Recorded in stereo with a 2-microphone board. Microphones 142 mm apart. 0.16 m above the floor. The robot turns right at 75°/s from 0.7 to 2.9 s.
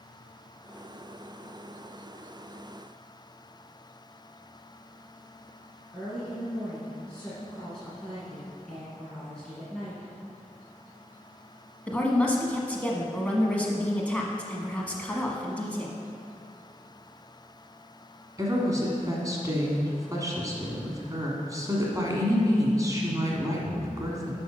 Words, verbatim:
Early in the morning, certain calls are planned and arrives late at night. The party must be kept together or run the risk of being attacked and perhaps cut off in detail. Ever was it that stay into fleshless with her, so that by any means she might lighten with Bertha.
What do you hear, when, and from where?
5.9 s a woman speaking: 5° left (ahead or behind), 1.9 m
11.9 s a woman speaking: 10° left (ahead or behind), 1.0 m
18.4 s a woman speaking: 25° right (ahead or behind), 1.3 m